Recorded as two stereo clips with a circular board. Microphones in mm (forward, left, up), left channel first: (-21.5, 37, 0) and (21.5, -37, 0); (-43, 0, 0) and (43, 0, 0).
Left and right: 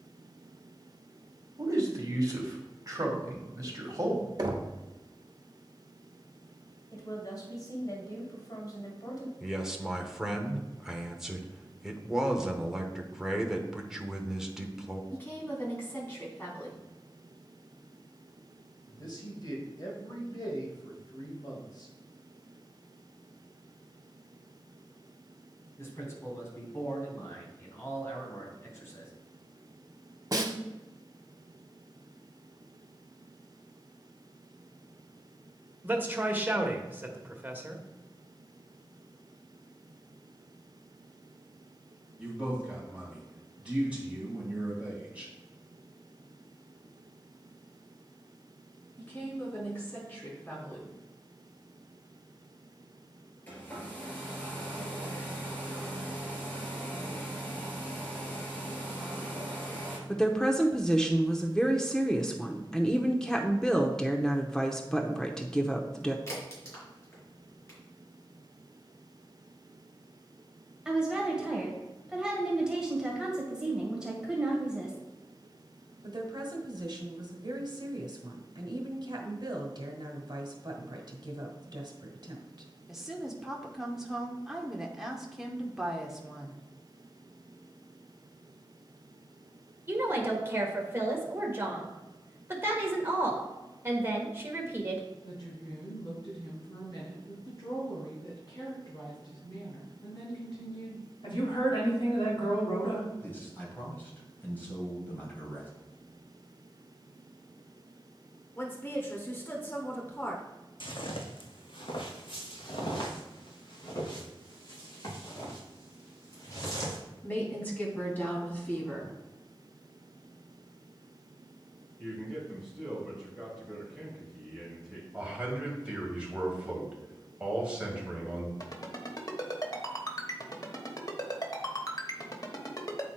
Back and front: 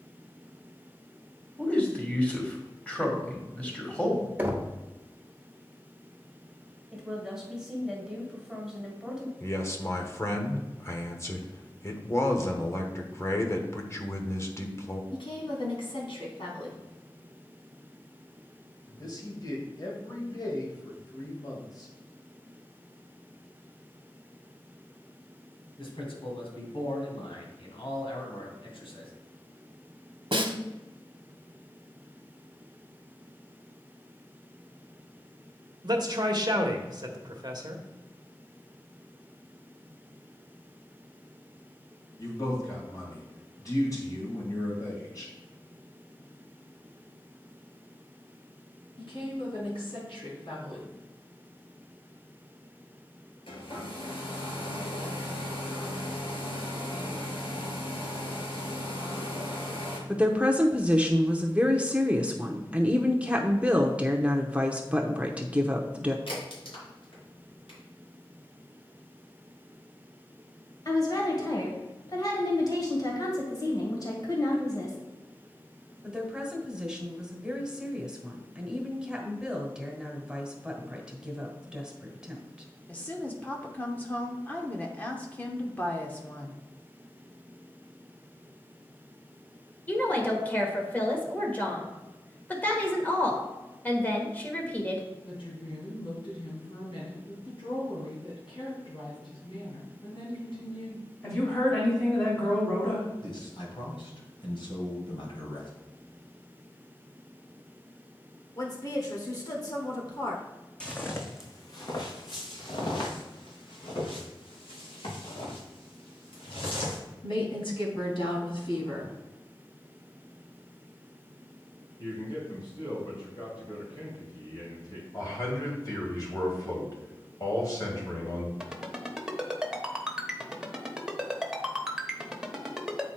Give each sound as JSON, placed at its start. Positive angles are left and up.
{"t": 1.6, "sound": "a man speaking", "azimuth_deg": -105, "distance_m": 2.0}
{"t": 4.4, "sound": "knocking", "azimuth_deg": -60, "distance_m": 0.9}
{"t": 6.9, "sound": "a woman speaking", "azimuth_deg": 90, "distance_m": 1.8}
{"t": 9.4, "sound": "a man speaking", "azimuth_deg": -140, "distance_m": 1.1}
{"t": 15.1, "sound": "a woman speaking", "azimuth_deg": -175, "distance_m": 3.0}
{"t": 18.9, "sound": "a man speaking", "azimuth_deg": 145, "distance_m": 2.0}
{"t": 25.8, "sound": "a man speaking", "azimuth_deg": 180, "distance_m": 3.0}
{"t": 30.3, "sound": "a snare drum", "azimuth_deg": -15, "distance_m": 0.9}
{"t": 35.8, "sound": "a man speaking", "azimuth_deg": 5, "distance_m": 1.2}
{"t": 42.2, "sound": "a man speaking", "azimuth_deg": -140, "distance_m": 2.5}
{"t": 49.0, "sound": "a woman speaking", "azimuth_deg": -175, "distance_m": 3.5}
{"t": 53.5, "sound": "a hair dryer", "azimuth_deg": -170, "distance_m": 2.5}
{"t": 60.1, "sound": "a woman speaking", "azimuth_deg": 45, "distance_m": 0.7}
{"t": 66.3, "sound": "a crack", "azimuth_deg": 175, "distance_m": 4.0}
{"t": 70.8, "sound": "a woman speaking", "azimuth_deg": -140, "distance_m": 2.0}
{"t": 76.0, "sound": "a woman speaking", "azimuth_deg": -80, "distance_m": 1.7}
{"t": 82.9, "sound": "a woman speaking", "azimuth_deg": -140, "distance_m": 1.0}
{"t": 89.9, "sound": "a woman speaking", "azimuth_deg": -115, "distance_m": 1.6}
{"t": 95.2, "sound": "a woman speaking", "azimuth_deg": 160, "distance_m": 3.5}
{"t": 101.2, "sound": "a woman speaking", "azimuth_deg": 135, "distance_m": 3.0}
{"t": 103.2, "sound": "a man speaking", "azimuth_deg": -170, "distance_m": 2.5}
{"t": 108.6, "sound": "a woman speaking", "azimuth_deg": 175, "distance_m": 1.1}
{"t": 110.8, "sound": "footsteps", "azimuth_deg": 105, "distance_m": 1.3}
{"t": 117.2, "sound": "a woman speaking", "azimuth_deg": -170, "distance_m": 3.0}
{"t": 122.0, "sound": "a man speaking", "azimuth_deg": -165, "distance_m": 2.5}
{"t": 125.1, "sound": "a man speaking", "azimuth_deg": -135, "distance_m": 2.5}
{"t": 128.6, "sound": "a ringtone", "azimuth_deg": 80, "distance_m": 1.1}